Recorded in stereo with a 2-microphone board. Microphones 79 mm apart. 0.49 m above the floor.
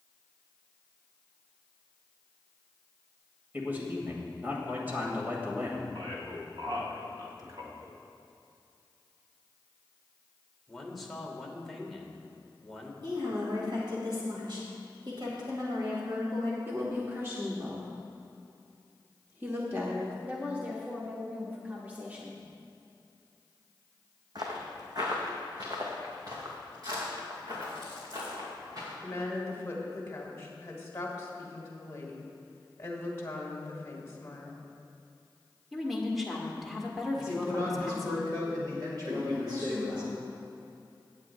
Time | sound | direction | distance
3.5 | a man speaking | 20° right (ahead or behind) | 2 m
6.0 | a man speaking | 55° right (ahead or behind) | 2.5 m
10.7 | a man speaking | centre (ahead or behind) | 1.6 m
13.0 | a woman speaking | 65° right (ahead or behind) | 2.5 m
16.7 | a woman speaking | 30° right (ahead or behind) | 1.1 m
20.2 | a woman speaking | 20° right (ahead or behind) | 1.1 m
24.4 | footsteps | 50° right (ahead or behind) | 1.5 m
29.0 | a woman speaking | 25° left (ahead or behind) | 2 m
35.7 | a woman speaking | centre (ahead or behind) | 1.6 m
37.2 | a man speaking | 55° right (ahead or behind) | 2.0 m
39.0 | a woman speaking | 65° right (ahead or behind) | 3 m